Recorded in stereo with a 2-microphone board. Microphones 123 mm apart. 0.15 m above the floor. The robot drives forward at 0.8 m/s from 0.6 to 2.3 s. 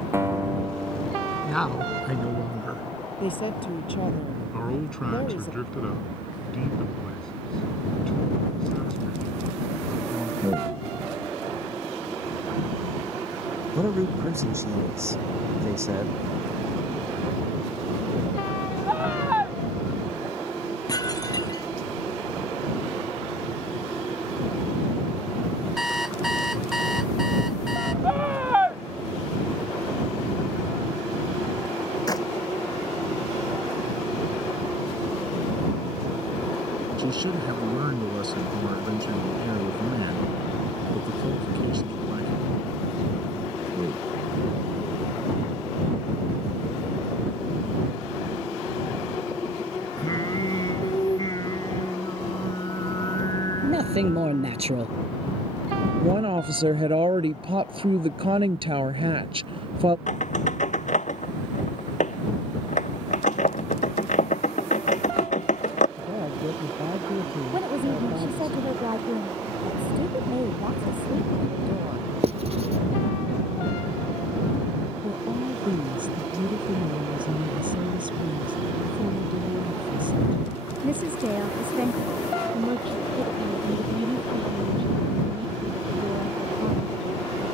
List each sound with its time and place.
0.1 s a guitar: 20° right (ahead or behind)
1.4 s a man speaking: 5° left (ahead or behind)
3.2 s a woman speaking: 50° left (ahead or behind)
4.5 s a man speaking: 5° left (ahead or behind)
10.4 s a man speaking: 25° right (ahead or behind)
13.8 s a man speaking: 20° right (ahead or behind)
18.9 s a scream: 15° right (ahead or behind)
20.9 s dishes clattering: 30° left (ahead or behind)
25.8 s an alarm clock: 5° right (ahead or behind)
28.0 s a scream: 15° right (ahead or behind)
32.1 s a clap: 30° left (ahead or behind)
37.0 s a man speaking: 40° right (ahead or behind)
43.7 s a man speaking: 35° right (ahead or behind)
50.0 s singing: 35° left (ahead or behind)
53.6 s a man speaking: 55° right (ahead or behind)
56.0 s a woman speaking: 45° right (ahead or behind)
60.1 s a squeak: 80° left
66.0 s a man speaking: 45° right (ahead or behind)
67.5 s a woman speaking: 40° right (ahead or behind)
72.2 s writing: 55° right (ahead or behind)
75.0 s a woman speaking: 40° right (ahead or behind)
80.8 s a woman speaking: 15° right (ahead or behind)
82.5 s a woman speaking: 40° right (ahead or behind)